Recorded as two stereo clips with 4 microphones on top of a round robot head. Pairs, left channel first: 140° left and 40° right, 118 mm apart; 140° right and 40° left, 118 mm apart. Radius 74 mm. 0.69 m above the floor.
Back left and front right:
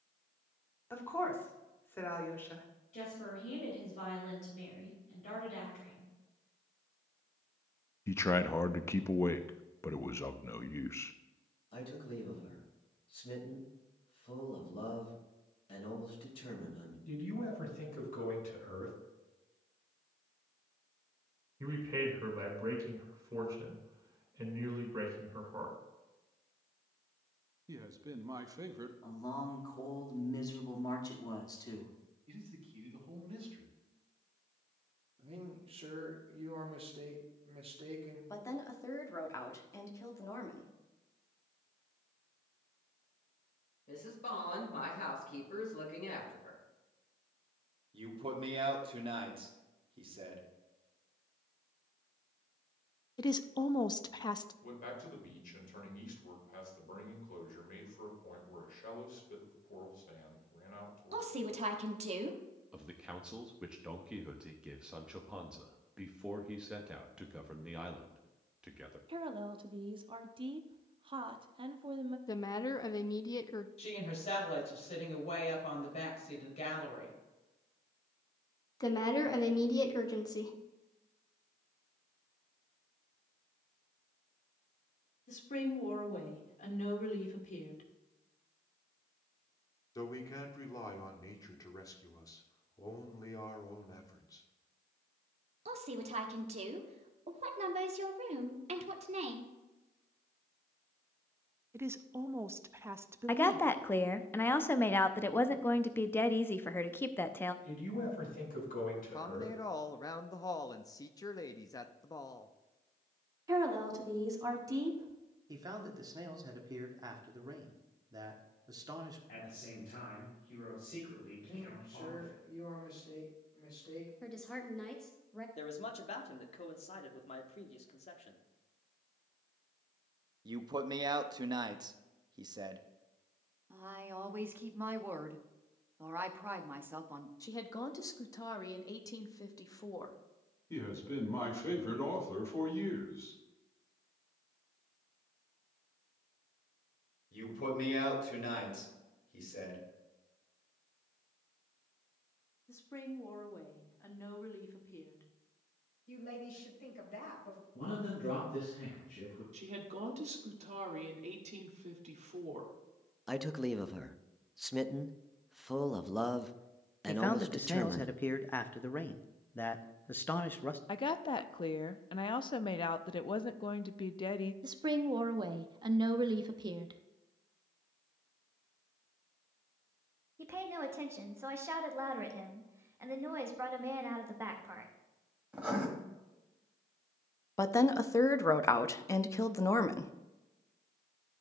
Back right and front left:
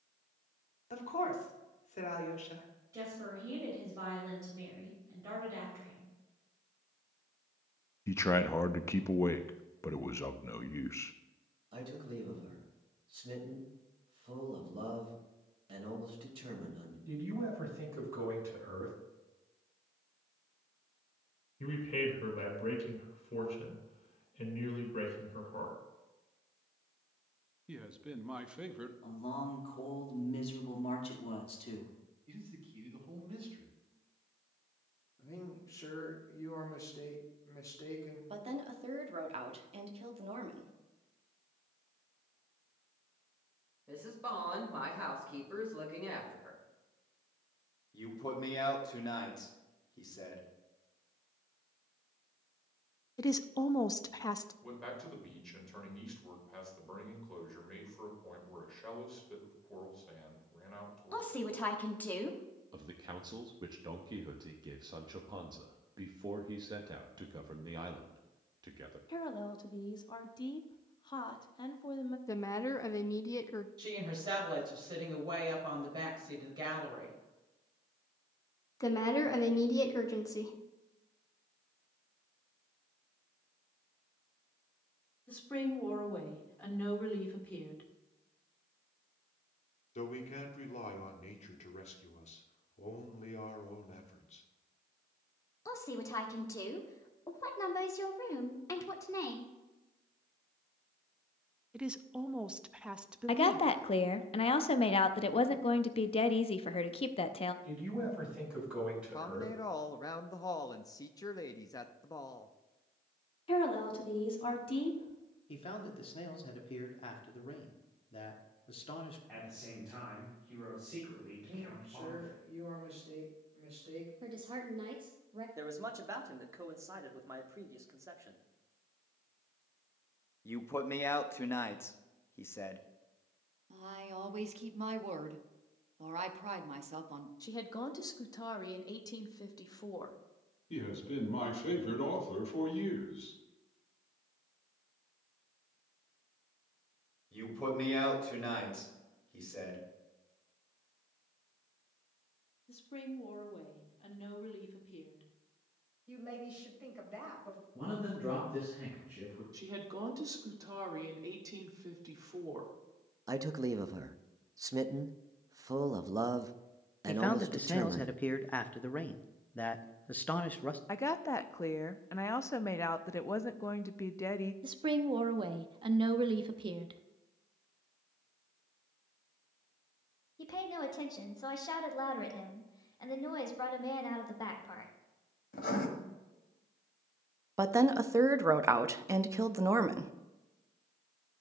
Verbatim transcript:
Of course, said Alyosha. Jesper handed his violin to Mary and darted after him. He tried hard to keep awake, but it was of no use. I took leave of her, smitten, full of love, and almost determined on... Did you ever think of going to Earth? He repaid her by breaking her fortune and nearly breaking her heart. He has been my favorite. A long, cold, miserable march it was, too. It is the key to the whole mystery. I'm sure you are mistake mistaken. But then a third rode out and killed Norman. Missus Bond, my housekeeper, is looking after her. You put me out tonight, he said. It is almost past. Went back to the beach and turning eastward past the burning enclosure made for a point where a shallow spit of coral sand ran out towards I'll see what I can do. Of the counsels which Don Quixote gave Sancho Panza before he set out to govern the island, together. Parallel to these are deep, hot, and for the, the matter of immediate urgency. She and her satellites are sitting away up on the back seat of the gallery. The matter of immediate urgency. The spring wore away, and no relief appeared. Though we can't rely on nature to rescue us, only our own efforts. I'll see what I can do. What number is your room, and what name? It is almost past belief. I got that clear, and I also made out that it wasn't going to be dead easy for her to keep that tail. Did you ever think of going to Promenade Earth? all around the hall and seat your ladies at the ball. Parallel to these are deep. He found that the snails had appeared after the rain. That astonished. At the same time, he wrote secretly to Count Sure, you are mistake mistake. For disheartened knights, there was much about him that coincided with my previous conception. You put me out tonight, he said. I always keep my word, for I pride myself on... She had gone to Scutari in eighteen fifty-four. He has been my favorite author for years. You put me out tonight, he said. The spring wore away, and no relief appeared. You ladies should think of that before... One of them dropped this handkerchief. She had gone to Scutari in eighteen fifty-four. I took leave of her, smitten, full of love, and he found that the snails had appeared after the rain. That astonished Rust. I got that clear, and I also made out that it wasn't going to be dead easy. The spring wore away, and no relief appeared. He paid no attention, so I shouted louder at him, and the noise brought a man out of the back part. But then a third rode out and killed the Norman.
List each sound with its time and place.
0.9 s a woman speaking: 150° right, 1.9 m
2.9 s a woman speaking: 105° left, 3 m
8.1 s a man speaking: straight behind, 0.5 m
11.7 s a man speaking: 90° left, 3.5 m
17.1 s a man speaking: 110° left, 4.5 m
21.6 s a man speaking: 105° right, 3 m
27.7 s a man speaking: 30° right, 0.8 m
29.0 s a man speaking: 165° right, 1.8 m
32.3 s a man speaking: straight ahead, 3 m
35.2 s a man speaking: 75° right, 1.8 m
38.3 s a woman speaking: 75° left, 1.4 m
43.9 s a woman speaking: 120° left, 3.5 m
47.9 s a man speaking: 85° right, 1.8 m
53.2 s a woman speaking: 175° left, 0.6 m
54.6 s a man speaking: 135° left, 3 m
61.1 s a woman speaking: 65° right, 1.4 m
62.7 s a man speaking: 35° left, 0.8 m
69.1 s a woman speaking: 85° right, 0.9 m
72.3 s a woman speaking: 175° left, 0.6 m
73.8 s a woman speaking: 100° left, 3 m
78.8 s a woman speaking: 175° left, 1.2 m
85.3 s a woman speaking: 145° left, 2.5 m
90.0 s a man speaking: 160° right, 1.7 m
95.7 s a woman speaking: 75° right, 1.4 m
101.7 s a woman speaking: 25° right, 0.6 m
103.3 s a woman speaking: 155° right, 0.6 m
107.6 s a man speaking: 125° left, 4.5 m
109.1 s a woman speaking: straight behind, 0.6 m
113.5 s a woman speaking: 100° right, 1.8 m
115.5 s a man speaking: 100° right, 1.6 m
119.3 s a man speaking: 130° left, 4.5 m
121.4 s a man speaking: 80° left, 3 m
124.2 s a woman speaking: 55° left, 1.1 m
125.6 s a man speaking: 105° left, 1.3 m
130.4 s a man speaking: 80° right, 0.7 m
133.7 s a woman speaking: 30° left, 0.8 m
137.4 s a woman speaking: straight behind, 1.0 m
140.7 s a man speaking: 155° right, 2 m
147.3 s a man speaking: 140° left, 3.5 m
152.7 s a woman speaking: 155° right, 1.7 m
156.1 s a woman speaking: 120° left, 3.5 m
157.8 s a man speaking: 115° left, 4 m
159.5 s a woman speaking: 20° right, 1.8 m
163.3 s a man speaking: 45° left, 0.6 m
167.1 s a man speaking: 175° left, 0.6 m
170.9 s a woman speaking: 165° left, 0.6 m
174.6 s a woman speaking: 5° left, 0.7 m
180.4 s a woman speaking: 100° right, 1.3 m
185.5 s writing: 120° right, 1.7 m
187.6 s a woman speaking: 90° left, 0.6 m